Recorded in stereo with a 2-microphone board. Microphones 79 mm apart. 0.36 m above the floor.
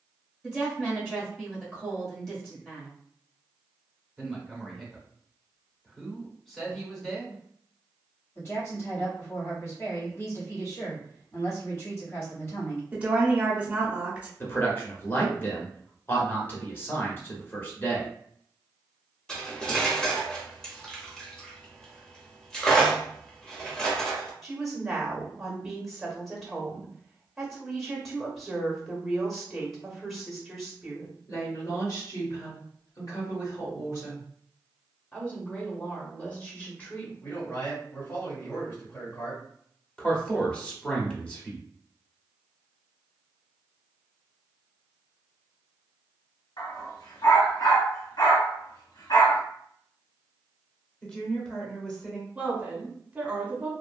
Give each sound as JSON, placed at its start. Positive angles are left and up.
{"t": 0.4, "sound": "a woman speaking", "side_deg": 10, "distance_m": 1.6}
{"t": 4.2, "sound": "a man speaking", "side_deg": 5, "distance_m": 1.2}
{"t": 8.3, "sound": "a woman speaking", "side_deg": 40, "distance_m": 2.0}
{"t": 12.9, "sound": "a woman speaking", "side_deg": -15, "distance_m": 1.1}
{"t": 14.4, "sound": "a man speaking", "side_deg": 25, "distance_m": 0.9}
{"t": 19.3, "sound": "cutlery clinking", "side_deg": 10, "distance_m": 0.8}
{"t": 24.4, "sound": "a woman speaking", "side_deg": 5, "distance_m": 1.0}
{"t": 31.3, "sound": "a woman speaking", "side_deg": 50, "distance_m": 1.7}
{"t": 35.1, "sound": "a woman speaking", "side_deg": 20, "distance_m": 1.1}
{"t": 37.2, "sound": "a man speaking", "side_deg": 30, "distance_m": 2.0}
{"t": 40.0, "sound": "a man speaking", "side_deg": 15, "distance_m": 0.8}
{"t": 46.6, "sound": "a dog barking", "side_deg": 65, "distance_m": 1.6}
{"t": 51.0, "sound": "a woman speaking", "side_deg": 10, "distance_m": 1.0}
{"t": 52.4, "sound": "a woman speaking", "side_deg": -15, "distance_m": 1.1}